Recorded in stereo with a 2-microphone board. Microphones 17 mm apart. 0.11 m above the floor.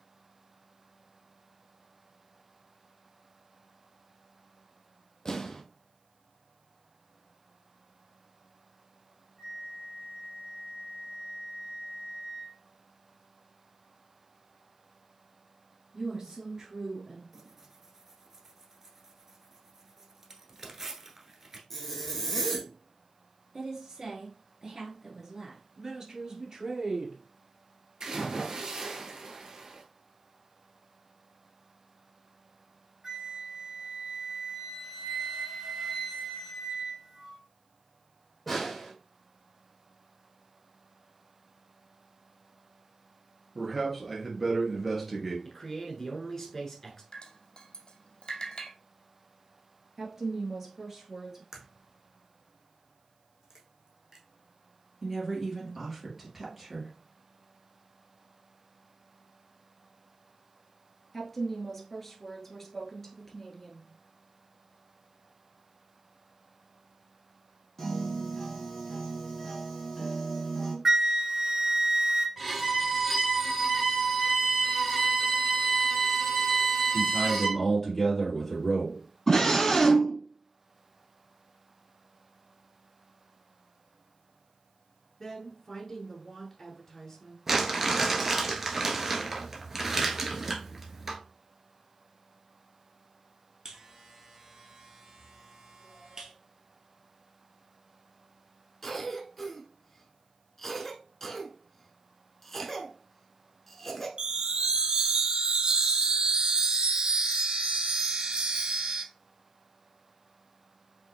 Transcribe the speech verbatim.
You are so true and that is to say, the half that was left. Master is betrayed. Perhaps I had better investigate. You created the only space X. Captain Nemo's first words. He never even offered to touch her. Captain Nemo's first words were spoken to the Canadian. He tied them all together with a rope. Then, finding the want advertisement,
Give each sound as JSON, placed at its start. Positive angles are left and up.
{"t": 5.2, "sound": "an explosion", "side_deg": 35, "distance_m": 0.8}
{"t": 9.4, "sound": "a flute", "side_deg": 40, "distance_m": 1.6}
{"t": 15.9, "sound": "a woman speaking", "side_deg": -40, "distance_m": 1.6}
{"t": 17.3, "sound": "tearing paper", "side_deg": -25, "distance_m": 1.0}
{"t": 21.7, "sound": "a zipper", "side_deg": 15, "distance_m": 1.5}
{"t": 23.5, "sound": "a woman speaking", "side_deg": -40, "distance_m": 1.9}
{"t": 25.8, "sound": "a man speaking", "side_deg": -45, "distance_m": 1.8}
{"t": 28.0, "sound": "a splash", "side_deg": -45, "distance_m": 1.3}
{"t": 33.0, "sound": "a flute", "side_deg": -60, "distance_m": 3.0}
{"t": 38.5, "sound": "a snare drum", "side_deg": 15, "distance_m": 2.5}
{"t": 43.5, "sound": "a man speaking", "side_deg": 0, "distance_m": 1.7}
{"t": 45.5, "sound": "a man speaking", "side_deg": 25, "distance_m": 1.2}
{"t": 47.1, "sound": "dripping", "side_deg": 65, "distance_m": 0.7}
{"t": 50.0, "sound": "a woman speaking", "side_deg": -20, "distance_m": 2.0}
{"t": 51.5, "sound": "a crack", "side_deg": -30, "distance_m": 1.1}
{"t": 55.0, "sound": "a woman speaking", "side_deg": -10, "distance_m": 2.0}
{"t": 61.1, "sound": "a woman speaking", "side_deg": 15, "distance_m": 1.4}
{"t": 67.8, "sound": "a piano", "side_deg": 20, "distance_m": 1.5}
{"t": 70.8, "sound": "a flute", "side_deg": -25, "distance_m": 0.9}
{"t": 72.4, "sound": "a violin", "side_deg": 0, "distance_m": 1.2}
{"t": 76.9, "sound": "a man speaking", "side_deg": 15, "distance_m": 3.0}
{"t": 79.3, "sound": "a scream", "side_deg": 30, "distance_m": 3.0}
{"t": 85.2, "sound": "a woman speaking", "side_deg": 25, "distance_m": 1.2}
{"t": 87.5, "sound": "crumpling", "side_deg": -20, "distance_m": 1.2}
{"t": 93.7, "sound": "a buzzer", "side_deg": -30, "distance_m": 1.1}
{"t": 98.8, "sound": "a cough", "side_deg": 20, "distance_m": 1.1}
{"t": 104.2, "sound": "a chime", "side_deg": -55, "distance_m": 0.6}